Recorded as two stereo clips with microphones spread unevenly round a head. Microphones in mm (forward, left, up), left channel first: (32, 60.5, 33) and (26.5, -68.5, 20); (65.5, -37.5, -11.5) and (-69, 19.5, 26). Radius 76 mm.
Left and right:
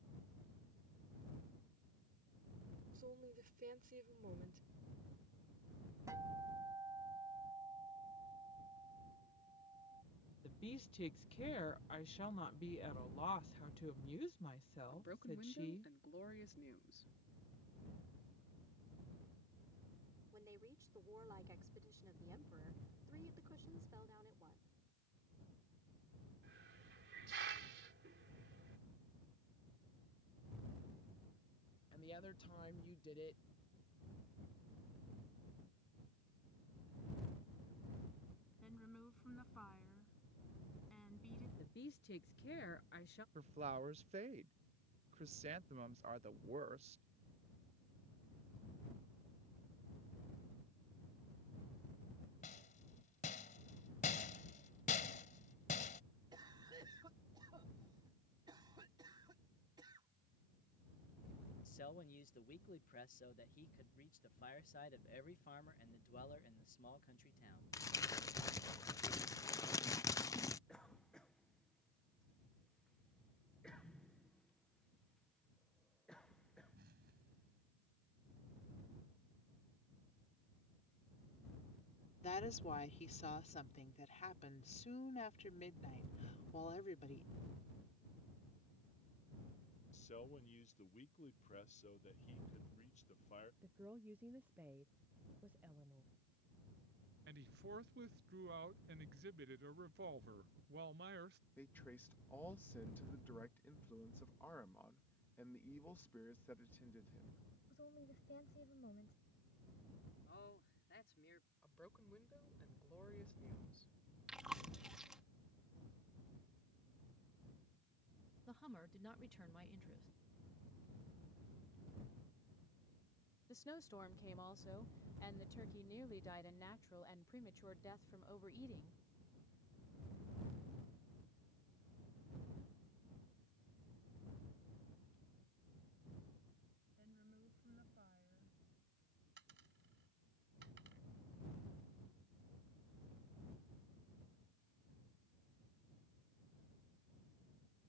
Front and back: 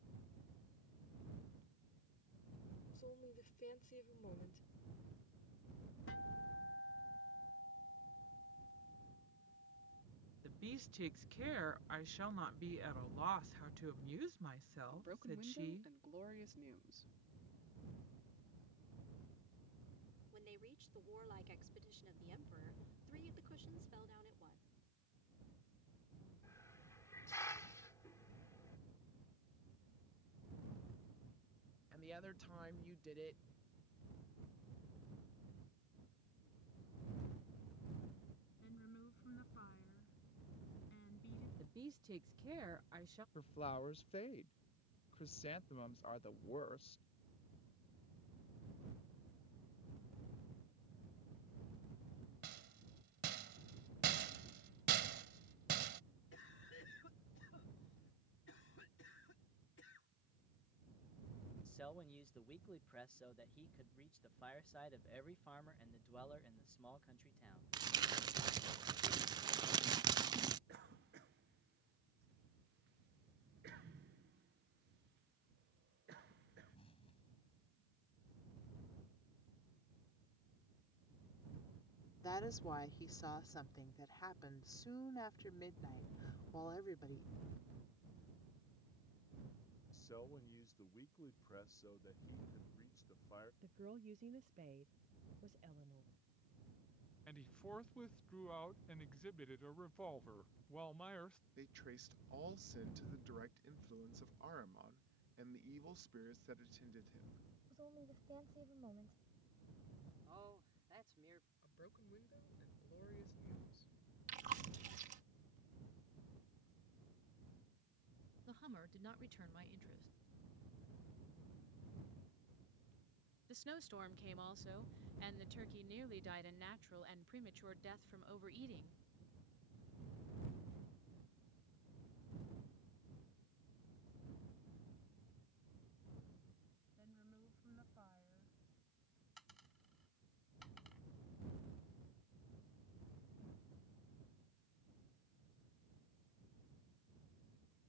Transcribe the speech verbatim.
It was only the fancy of a moment. The beast takes care I shall not be at a loss how to amuse myself, a broken said window she. And glorious news. When they reached the warlike expedition of the Emperor, three of the cushions fell down at once. And the other time you did it, then remove from the fire and beat it. The beast takes care I shall. For flowers fade. Chrysanthemums are the worst. Selwyn used the weekly press so that he could reach the fireside of every farmer and the dweller in the small country town. That is why he saw something that happened soon after midnight, while everybody... Selwyn used the weekly press so that he could reach the fire. The girl using the spade was Eleanor. And he forthwith drew out and exhibited a revolver, while Myers... They traced all sin to the direct influence of Ahriman and the evil spirits that attended him. It was only the fancy of a moment. Oh, that's mere... A broken window and glorious news. The Hummer did not return my interest. The snowstorm came also, and the turkey nearly died a natural and premature death from overeating. Then remove from the fire.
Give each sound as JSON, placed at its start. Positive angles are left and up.
{"t": 2.9, "sound": "a woman speaking", "azimuth_deg": -65}
{"t": 6.1, "sound": "a guitar", "azimuth_deg": -25}
{"t": 10.4, "sound": "a woman speaking", "azimuth_deg": 145}
{"t": 14.9, "sound": "a woman speaking", "azimuth_deg": 115}
{"t": 20.3, "sound": "a woman speaking", "azimuth_deg": -165}
{"t": 26.4, "sound": "a hiss", "azimuth_deg": -105}
{"t": 31.9, "sound": "a woman speaking", "azimuth_deg": 90}
{"t": 38.6, "sound": "a woman speaking", "azimuth_deg": 0}
{"t": 41.6, "sound": "a woman speaking", "azimuth_deg": 95}
{"t": 43.4, "sound": "a woman speaking", "azimuth_deg": -75}
{"t": 52.4, "sound": "a rattle", "azimuth_deg": 135}
{"t": 56.3, "sound": "a cough", "azimuth_deg": -30}
{"t": 61.6, "sound": "a man speaking", "azimuth_deg": 65}
{"t": 67.7, "sound": "crumpling", "azimuth_deg": 140}
{"t": 70.7, "sound": "a cough", "azimuth_deg": 170}
{"t": 76.7, "sound": "an explosion", "azimuth_deg": -85}
{"t": 82.2, "sound": "a woman speaking", "azimuth_deg": 50}
{"t": 89.9, "sound": "a man speaking", "azimuth_deg": 50}
{"t": 93.6, "sound": "a woman speaking", "azimuth_deg": -175}
{"t": 97.3, "sound": "a man speaking", "azimuth_deg": -110}
{"t": 101.6, "sound": "a man speaking", "azimuth_deg": 165}
{"t": 107.7, "sound": "a woman speaking", "azimuth_deg": 95}
{"t": 110.3, "sound": "a man speaking", "azimuth_deg": 95}
{"t": 111.6, "sound": "a woman speaking", "azimuth_deg": 5}
{"t": 114.3, "sound": "chewing", "azimuth_deg": 175}
{"t": 118.5, "sound": "a woman speaking", "azimuth_deg": 175}
{"t": 123.5, "sound": "a woman speaking", "azimuth_deg": 160}
{"t": 137.0, "sound": "a woman speaking", "azimuth_deg": -130}
{"t": 139.4, "sound": "a dropped coin", "azimuth_deg": -115}